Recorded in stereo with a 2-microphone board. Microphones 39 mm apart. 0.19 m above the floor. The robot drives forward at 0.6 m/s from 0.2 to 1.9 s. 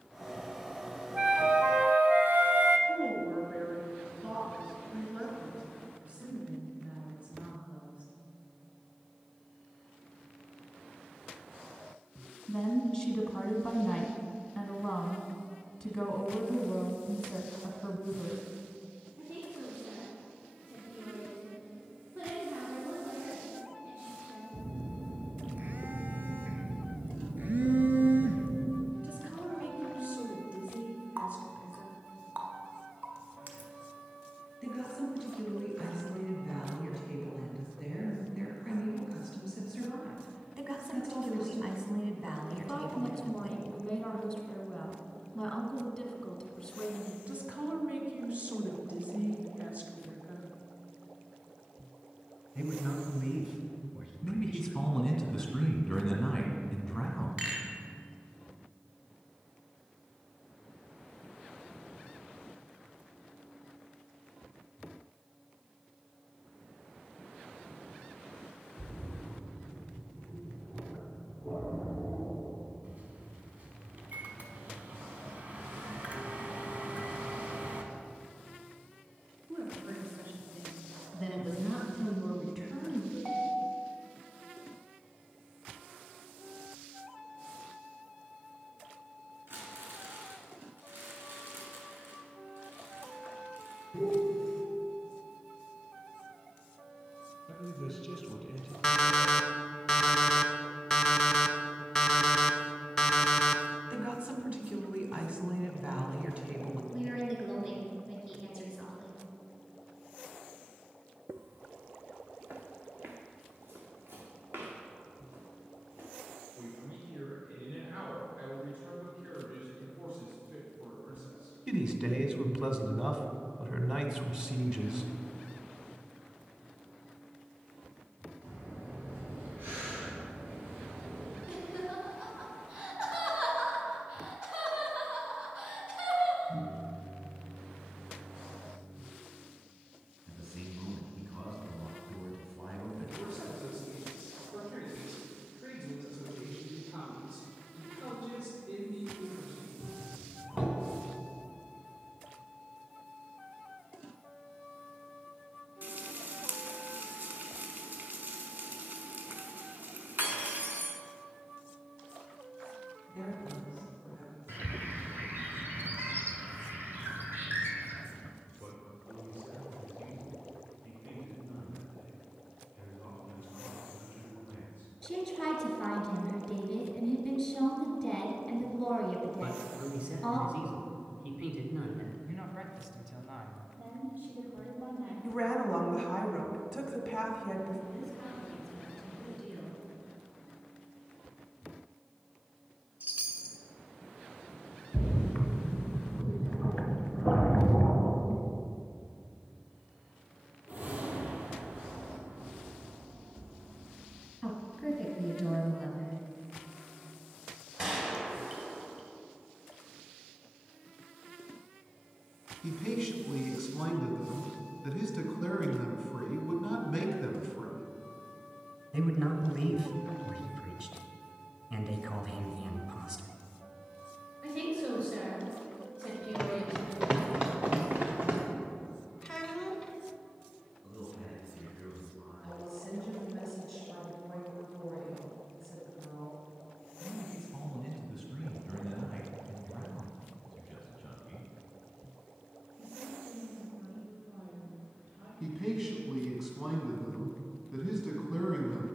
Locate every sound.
1.1 s a flute: 30° right (ahead or behind), 1.0 m; by 2.8 s 40° right (ahead or behind), 0.8 m
2.9 s a woman speaking: 25° right (ahead or behind), 3 m
5.9 s a woman speaking: 30° right (ahead or behind), 2.5 m
12.5 s a woman speaking: 5° left (ahead or behind), 1.2 m
19.2 s a woman speaking: 50° right (ahead or behind), 1.9 m
24.5 s a phone buzzing: 50° right (ahead or behind), 0.7 m
29.0 s a woman speaking: 35° right (ahead or behind), 2.0 m
31.2 s a running tap: 45° right (ahead or behind), 1.0 m
34.6 s a woman speaking: 20° right (ahead or behind), 3.5 m
40.6 s a woman speaking: 20° right (ahead or behind), 1.1 m
42.5 s a woman speaking: 15° left (ahead or behind), 1.4 m
47.3 s a woman speaking: 35° right (ahead or behind), 1.3 m
52.5 s a man speaking: 20° right (ahead or behind), 1.5 m
54.2 s a man speaking: 10° left (ahead or behind), 1.5 m
57.4 s a rattle: 25° right (ahead or behind), 1.1 m
68.8 s a splash: 20° right (ahead or behind), 4 m
72.8 s a microwave: 40° right (ahead or behind), 1.0 m
79.5 s a woman speaking: 55° right (ahead or behind), 2.5 m
81.1 s a woman speaking: 5° right (ahead or behind), 1.2 m
83.1 s a ringtone: centre (ahead or behind), 0.9 m
89.5 s crumpling: 55° right (ahead or behind), 2 m
93.9 s a piano: 5° left (ahead or behind), 2.5 m
97.5 s a man speaking: centre (ahead or behind), 1.8 m
98.8 s an alarm clock: 15° left (ahead or behind), 0.5 m
103.9 s a woman speaking: 30° right (ahead or behind), 1.2 m
106.9 s a woman speaking: 20° right (ahead or behind), 3 m
111.3 s footsteps: 75° right (ahead or behind), 0.5 m
116.5 s a man speaking: 55° right (ahead or behind), 2.5 m
121.7 s a man speaking: 15° right (ahead or behind), 1.0 m
128.4 s breathing: 65° right (ahead or behind), 3.5 m
131.5 s laughter: 20° right (ahead or behind), 2.5 m
136.5 s a microwave: 30° right (ahead or behind), 2.5 m
140.3 s a man speaking: 20° right (ahead or behind), 2.5 m
143.1 s a man speaking: 50° right (ahead or behind), 3.5 m
149.8 s a doorbell: 25° right (ahead or behind), 1.6 m
155.8 s frying: 50° right (ahead or behind), 0.8 m
160.2 s cutlery clinking: 55° right (ahead or behind), 1.2 m
163.1 s a woman speaking: 35° right (ahead or behind), 1.6 m
164.5 s a bird: 65° right (ahead or behind), 1.2 m
168.6 s a man speaking: 55° right (ahead or behind), 3.5 m
175.0 s a woman speaking: 5° left (ahead or behind), 1.7 m
179.4 s a man speaking: 30° right (ahead or behind), 1.4 m
182.3 s a man speaking: 10° right (ahead or behind), 1.1 m
183.8 s a woman speaking: 45° right (ahead or behind), 4 m
185.2 s a woman speaking: 5° right (ahead or behind), 1.2 m
187.9 s a woman speaking: 5° left (ahead or behind), 2.5 m
193.0 s a chime: 40° right (ahead or behind), 0.7 m
194.9 s a splash: 15° left (ahead or behind), 0.9 m
200.7 s a whoosh: 45° right (ahead or behind), 1.0 m
204.4 s a woman speaking: 5° left (ahead or behind), 1.5 m
207.8 s a gunshot: 20° right (ahead or behind), 1.6 m
212.6 s a man speaking: centre (ahead or behind), 1.4 m
218.9 s a man speaking: 15° right (ahead or behind), 1.1 m
224.4 s a woman speaking: 35° right (ahead or behind), 3.5 m
226.3 s running footsteps: 10° left (ahead or behind), 1.3 m; by 228.4 s 55° right (ahead or behind), 1.8 m
229.2 s a child speaking: 15° left (ahead or behind), 1.1 m
230.8 s a man speaking: 20° right (ahead or behind), 2.5 m
232.4 s a woman speaking: 5° right (ahead or behind), 2.5 m
237.0 s a man speaking: centre (ahead or behind), 1.2 m
242.8 s a woman speaking: 45° right (ahead or behind), 3 m
245.4 s a man speaking: 10° right (ahead or behind), 1.5 m